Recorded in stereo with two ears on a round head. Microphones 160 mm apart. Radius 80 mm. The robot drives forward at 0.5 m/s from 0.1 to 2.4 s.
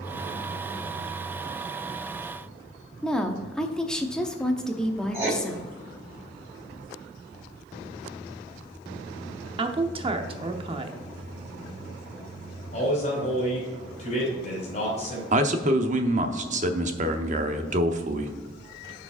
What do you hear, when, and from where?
3.0 s a woman speaking: 5° left (ahead or behind), 0.7 m
5.1 s writing: 15° right (ahead or behind), 4 m
9.6 s a woman speaking: 30° right (ahead or behind), 0.8 m
12.7 s a man speaking: 40° left (ahead or behind), 4 m
15.3 s a man speaking: 45° right (ahead or behind), 0.8 m